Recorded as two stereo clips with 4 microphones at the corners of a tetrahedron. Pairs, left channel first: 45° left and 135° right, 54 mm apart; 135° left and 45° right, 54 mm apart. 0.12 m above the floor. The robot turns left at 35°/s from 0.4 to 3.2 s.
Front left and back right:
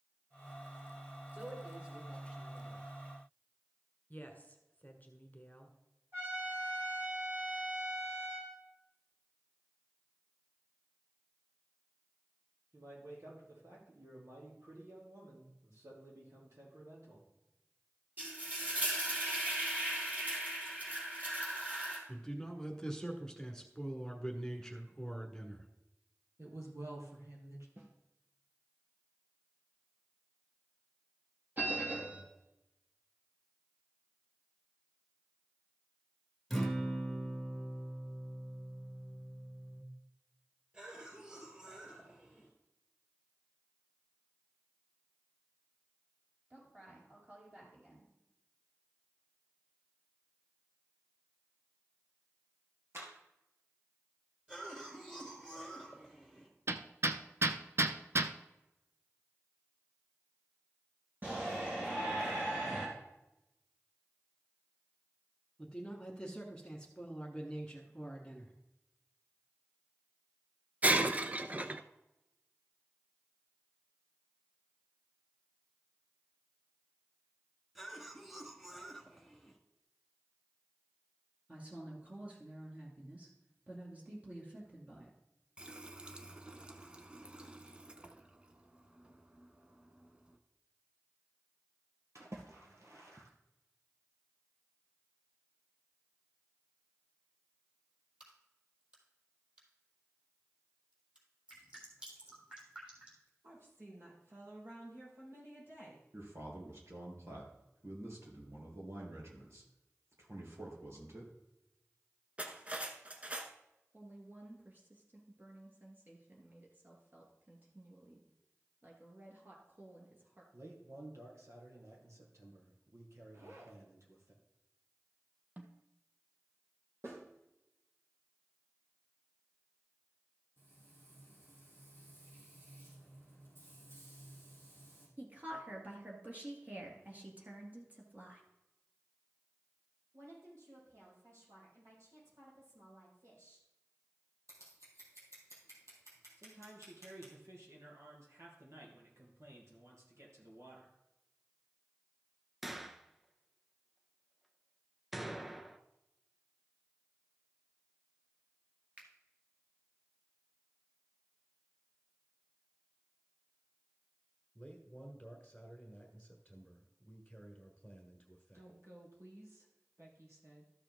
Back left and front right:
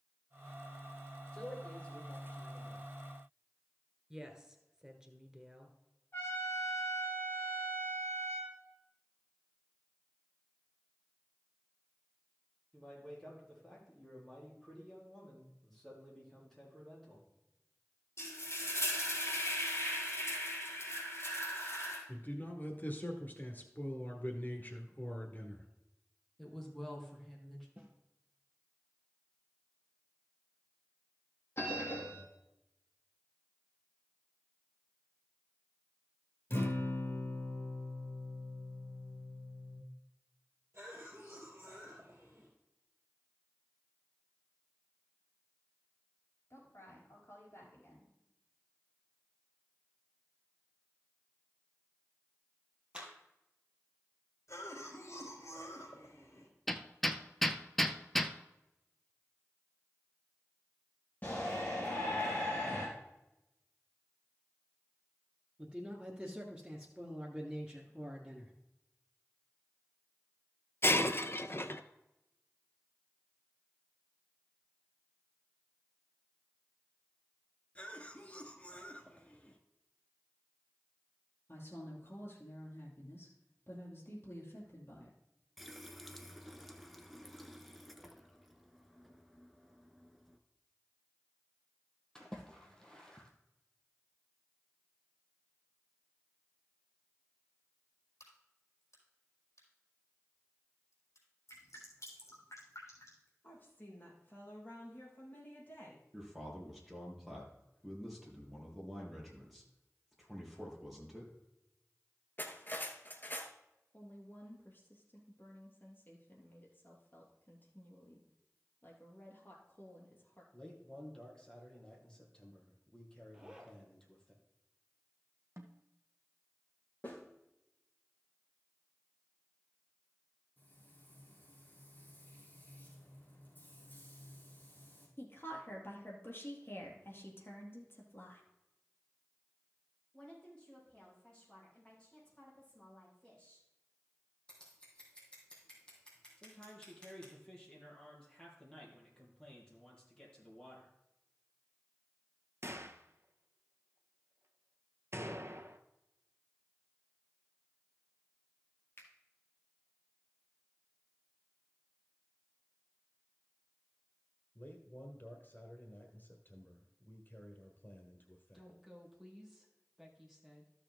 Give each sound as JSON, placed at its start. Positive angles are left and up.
{"t": 1.3, "sound": "a man speaking", "azimuth_deg": -165, "distance_m": 1.8}
{"t": 4.1, "sound": "a woman speaking", "azimuth_deg": 20, "distance_m": 1.3}
{"t": 6.1, "sound": "a trumpet", "azimuth_deg": -175, "distance_m": 5.0}
{"t": 12.7, "sound": "a man speaking", "azimuth_deg": -140, "distance_m": 5.0}
{"t": 18.2, "sound": "frying", "azimuth_deg": 165, "distance_m": 3.5}
{"t": 22.1, "sound": "a man speaking", "azimuth_deg": 115, "distance_m": 1.4}
{"t": 26.4, "sound": "a woman speaking", "azimuth_deg": -140, "distance_m": 3.0}
{"t": 27.8, "sound": "a snare drum", "azimuth_deg": -100, "distance_m": 2.0}
{"t": 31.6, "sound": "a bell", "azimuth_deg": 175, "distance_m": 3.0}
{"t": 36.5, "sound": "a guitar", "azimuth_deg": 135, "distance_m": 2.0}
{"t": 40.7, "sound": "a cough", "azimuth_deg": -75, "distance_m": 2.5}
{"t": 46.5, "sound": "a woman speaking", "azimuth_deg": 165, "distance_m": 5.0}
{"t": 52.9, "sound": "a clap", "azimuth_deg": -110, "distance_m": 2.5}
{"t": 54.5, "sound": "a cough", "azimuth_deg": 155, "distance_m": 4.5}
{"t": 56.7, "sound": "hammering", "azimuth_deg": -140, "distance_m": 0.6}
{"t": 61.2, "sound": "a shout", "azimuth_deg": -170, "distance_m": 2.5}
{"t": 65.6, "sound": "a man speaking", "azimuth_deg": -10, "distance_m": 1.2}
{"t": 70.8, "sound": "breaking glass", "azimuth_deg": 165, "distance_m": 0.5}
{"t": 77.8, "sound": "a cough", "azimuth_deg": 140, "distance_m": 1.3}
{"t": 81.5, "sound": "a woman speaking", "azimuth_deg": 165, "distance_m": 2.5}
{"t": 85.6, "sound": "a running tap", "azimuth_deg": -130, "distance_m": 0.7}
{"t": 92.2, "sound": "a splash", "azimuth_deg": -145, "distance_m": 1.8}
{"t": 98.2, "sound": "a crack", "azimuth_deg": 155, "distance_m": 5.0}
{"t": 101.5, "sound": "dripping", "azimuth_deg": 155, "distance_m": 3.0}
{"t": 103.4, "sound": "a woman speaking", "azimuth_deg": -170, "distance_m": 5.0}
{"t": 106.1, "sound": "a man speaking", "azimuth_deg": -130, "distance_m": 3.0}
{"t": 112.4, "sound": "cutlery clinking", "azimuth_deg": 170, "distance_m": 1.0}
{"t": 113.9, "sound": "a woman speaking", "azimuth_deg": 180, "distance_m": 2.5}
{"t": 120.5, "sound": "a man speaking", "azimuth_deg": -150, "distance_m": 3.0}
{"t": 123.3, "sound": "a zipper", "azimuth_deg": -115, "distance_m": 1.4}
{"t": 125.6, "sound": "a snare drum", "azimuth_deg": -75, "distance_m": 1.1}
{"t": 127.0, "sound": "a snare drum", "azimuth_deg": -160, "distance_m": 5.0}
{"t": 130.6, "sound": "frying", "azimuth_deg": -170, "distance_m": 3.5}
{"t": 135.2, "sound": "a woman speaking", "azimuth_deg": 170, "distance_m": 2.0}
{"t": 140.1, "sound": "a woman speaking", "azimuth_deg": -155, "distance_m": 5.5}
{"t": 144.5, "sound": "scissors", "azimuth_deg": -150, "distance_m": 3.5}
{"t": 146.4, "sound": "a man speaking", "azimuth_deg": -150, "distance_m": 3.5}
{"t": 152.6, "sound": "a gunshot", "azimuth_deg": -50, "distance_m": 0.6}
{"t": 159.0, "sound": "a finger snap", "azimuth_deg": 160, "distance_m": 2.0}
{"t": 164.6, "sound": "a man speaking", "azimuth_deg": 115, "distance_m": 1.4}
{"t": 168.5, "sound": "a woman speaking", "azimuth_deg": -130, "distance_m": 4.0}